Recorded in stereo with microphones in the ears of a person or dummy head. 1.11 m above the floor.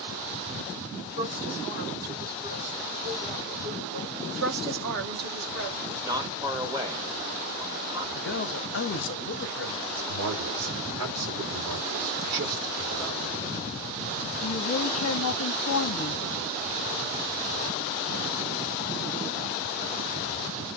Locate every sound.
0.9 s a woman speaking: 55° right (ahead or behind), 2 m
4.2 s a woman speaking: 85° right, 1.8 m
5.8 s a man speaking: 10° right (ahead or behind), 0.9 m
8.2 s a man speaking: 60° left (ahead or behind), 0.7 m
9.9 s a man speaking: 85° right, 2 m
14.4 s a woman speaking: 80° left, 0.8 m